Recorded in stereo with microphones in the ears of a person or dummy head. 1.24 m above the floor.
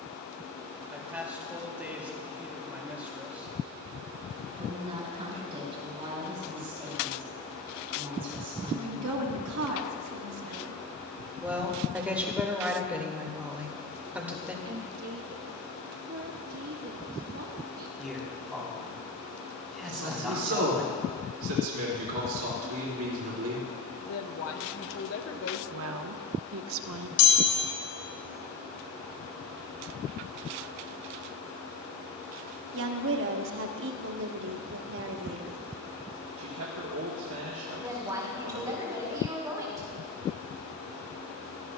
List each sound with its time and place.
0.9 s a man speaking: 5° right (ahead or behind), 2.5 m
4.6 s a woman speaking: 30° right (ahead or behind), 5 m
8.7 s a woman speaking: 85° right, 1.5 m
11.4 s a woman speaking: 5° right (ahead or behind), 2.0 m
14.7 s a woman speaking: 70° right (ahead or behind), 0.8 m
18.0 s a man speaking: 5° left (ahead or behind), 3.5 m
19.8 s a man speaking: 75° right (ahead or behind), 2 m
24.0 s a woman speaking: 70° left (ahead or behind), 1.5 m
25.7 s a woman speaking: 70° right (ahead or behind), 0.9 m
27.2 s a chime: 75° left (ahead or behind), 4 m
32.7 s a woman speaking: 65° right (ahead or behind), 1.2 m
36.4 s a man speaking: 75° right (ahead or behind), 1.4 m
37.8 s a woman speaking: 15° right (ahead or behind), 4.5 m